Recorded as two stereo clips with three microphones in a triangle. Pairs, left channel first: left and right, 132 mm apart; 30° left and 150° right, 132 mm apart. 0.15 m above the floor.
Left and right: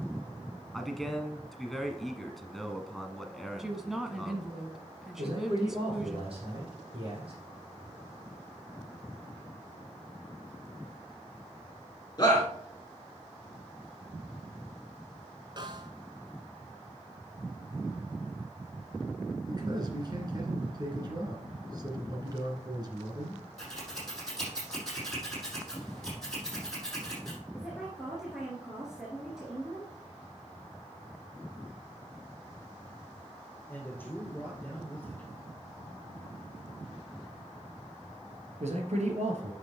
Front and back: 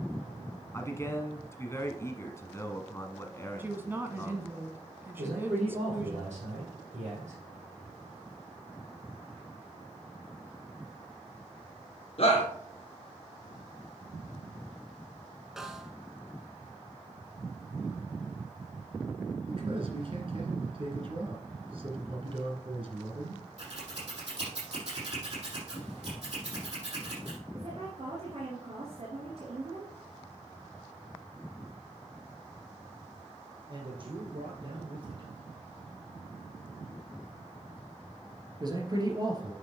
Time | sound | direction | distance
0.7 | a man speaking | 5° left | 1.1 m
3.6 | a woman speaking | 170° right | 1.2 m
5.2 | a man speaking | 130° right | 5 m
12.2 | a shout | 45° left | 2.5 m
15.6 | a snare drum | 65° right | 1.2 m
19.5 | a man speaking | 135° right | 2.5 m
23.6 | scissors | 175° left | 5.5 m
27.5 | a woman speaking | 175° right | 2 m
33.7 | a man speaking | 165° left | 6 m
38.6 | a man speaking | 95° right | 2.5 m